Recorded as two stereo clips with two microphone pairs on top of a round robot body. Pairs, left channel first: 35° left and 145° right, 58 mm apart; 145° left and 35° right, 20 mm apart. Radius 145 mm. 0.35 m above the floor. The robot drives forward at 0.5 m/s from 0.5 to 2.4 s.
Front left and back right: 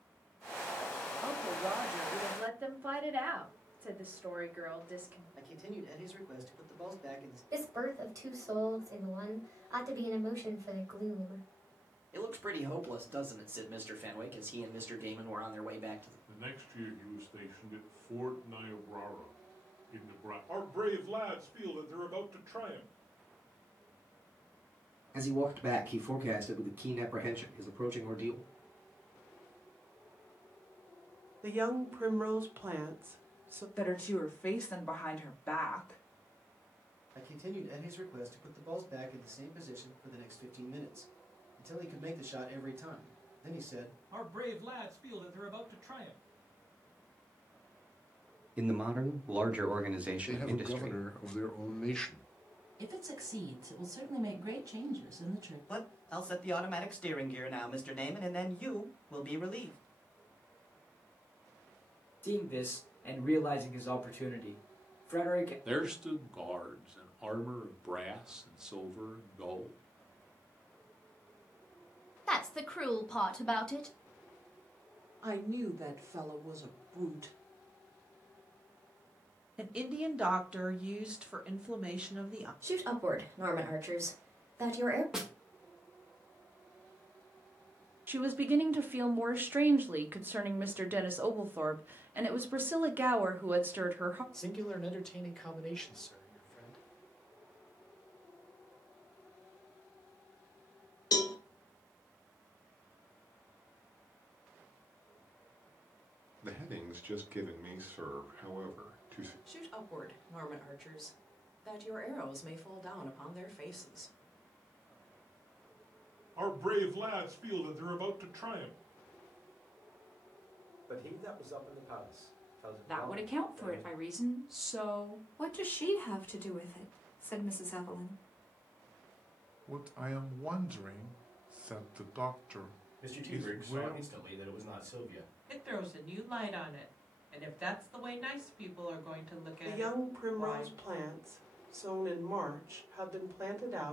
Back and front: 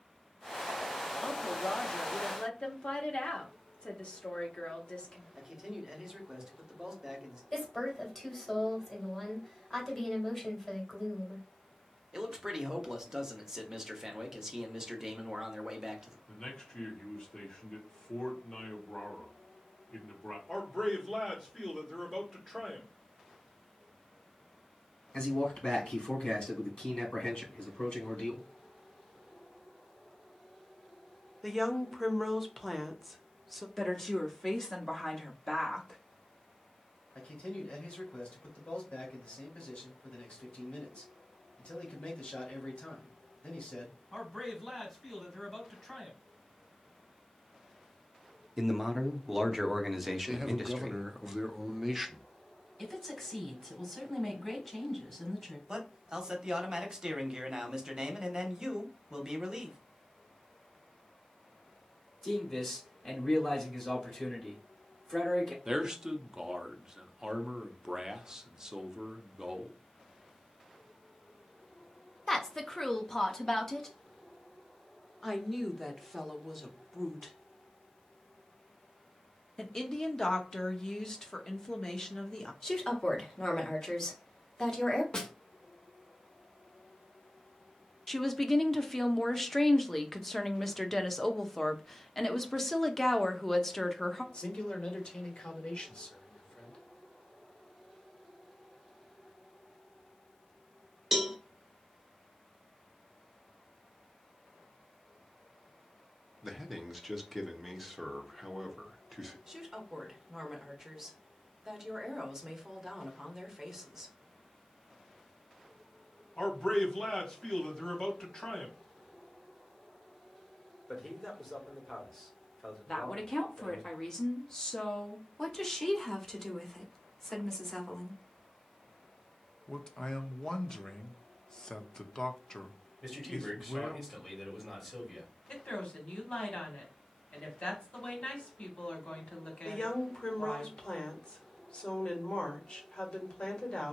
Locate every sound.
1.2 s a woman speaking: 145° left, 1.2 m; by 5.3 s 165° left, 1.5 m
5.4 s a man speaking: 55° right, 1.6 m
7.5 s a woman speaking: 125° right, 2 m
12.1 s a man speaking: 95° right, 1.3 m
16.3 s a man speaking: 165° right, 1.4 m
20.5 s a man speaking: 120° right, 1.9 m
25.1 s a man speaking: 165° left, 2 m
31.4 s a woman speaking: 110° right, 1.0 m
33.8 s a woman speaking: 80° left, 1.2 m
37.1 s a man speaking: 175° left, 1.7 m
44.1 s a man speaking: 125° right, 2.5 m
48.6 s a man speaking: 90° right, 0.8 m
50.3 s a man speaking: 5° right, 0.9 m
52.8 s a woman speaking: 125° right, 2 m
55.7 s a man speaking: 20° right, 1.3 m
62.2 s a man speaking: 65° left, 1.5 m
65.7 s a man speaking: 65° right, 1.0 m
72.3 s a woman speaking: 85° left, 0.8 m
75.2 s a woman speaking: 125° right, 1.2 m
79.6 s a woman speaking: 165° left, 1.1 m
82.6 s a woman speaking: 155° right, 1.6 m
85.1 s a snare drum: 140° left, 1.1 m
88.1 s a woman speaking: 125° right, 0.9 m
94.3 s a man speaking: 115° left, 1.2 m
101.1 s a cowbell: 45° left, 0.5 m
106.4 s a man speaking: 110° right, 1.1 m
109.5 s a woman speaking: 45° right, 1.5 m
116.4 s a man speaking: 160° right, 1.9 m
120.9 s a man speaking: 130° right, 2.0 m
122.9 s a woman speaking: 135° left, 1.3 m
125.4 s a woman speaking: 70° left, 1.3 m
129.7 s a man speaking: 170° left, 0.9 m
133.0 s a man speaking: 125° right, 2 m
135.5 s a woman speaking: 145° left, 1.7 m
139.7 s a woman speaking: 175° right, 1.6 m